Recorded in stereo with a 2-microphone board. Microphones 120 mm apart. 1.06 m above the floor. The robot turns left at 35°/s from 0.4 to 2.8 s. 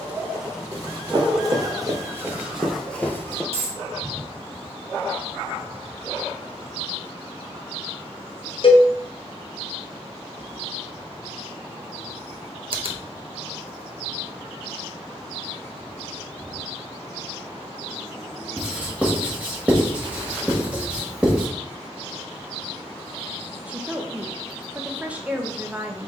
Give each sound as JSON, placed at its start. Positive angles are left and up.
{"t": 0.7, "sound": "running footsteps", "side_deg": -30, "distance_m": 1.6}
{"t": 3.5, "sound": "a dropped coin", "side_deg": 60, "distance_m": 2.0}
{"t": 8.6, "sound": "a cowbell", "side_deg": 50, "distance_m": 0.7}
{"t": 12.7, "sound": "a finger snap", "side_deg": -55, "distance_m": 0.6}
{"t": 18.6, "sound": "writing", "side_deg": -10, "distance_m": 1.3}
{"t": 23.7, "sound": "a woman speaking", "side_deg": -10, "distance_m": 0.5}